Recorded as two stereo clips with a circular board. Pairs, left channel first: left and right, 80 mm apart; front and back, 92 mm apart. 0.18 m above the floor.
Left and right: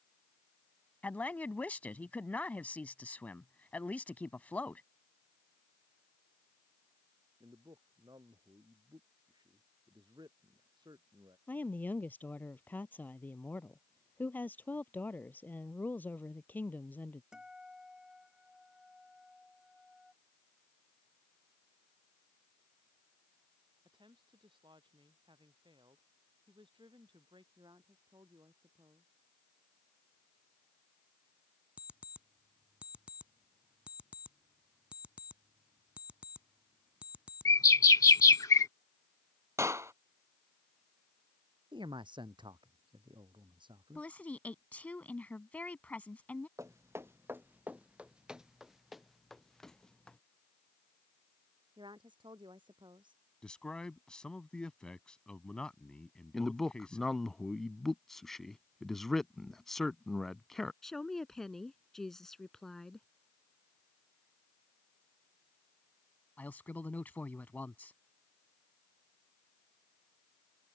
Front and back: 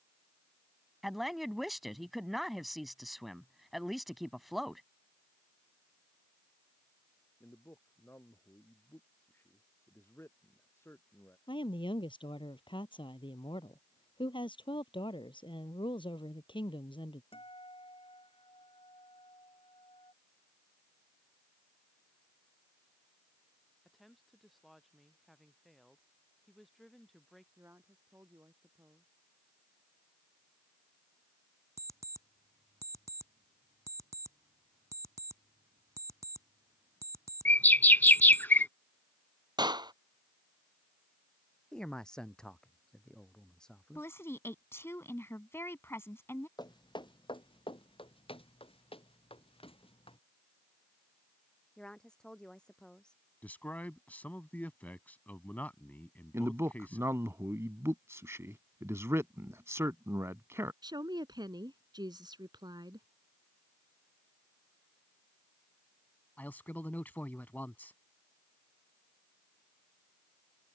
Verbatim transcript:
Had Lanyard wished it, he could not have ceased to swim, at least to keep afloat. In the book Nanhui Butsushi, it is written that certain... I am the youngest daughter of Katsai the Immortal, who has twelve daughters and rules over the kingdoms under... Attempts to dislodge me having failed, he was driven to break... Your aunt has told you, I suppose. Hear my son talking, said the old woman softly. Felicity ate two in her very presence, and then... Your aunt has told you, I suppose. Describe some of the effects of monotony in, in the book Nanhui Butsushi. It is written that certain red characters... Show me a penny, Jesus replied. I'll scribble the note for you at once.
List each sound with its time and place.
1.0 s a woman speaking: 95° left
7.4 s a man speaking: 65° right
11.5 s a woman speaking: 20° left
17.3 s a guitar: 10° right
23.9 s a woman speaking: 90° right
27.6 s a woman speaking: 115° right
31.8 s an alarm clock: 155° right
37.5 s a bird: 65° left
39.6 s a clap: 145° right
41.7 s a man speaking: 80° right
44.0 s a woman speaking: 35° left
46.6 s footsteps: 40° right; by 50.2 s 10° left
51.8 s a woman speaking: 80° right
53.4 s a man speaking: 30° left
56.3 s a man speaking: 170° left
60.8 s a woman speaking: 175° left
66.4 s a man speaking: 45° left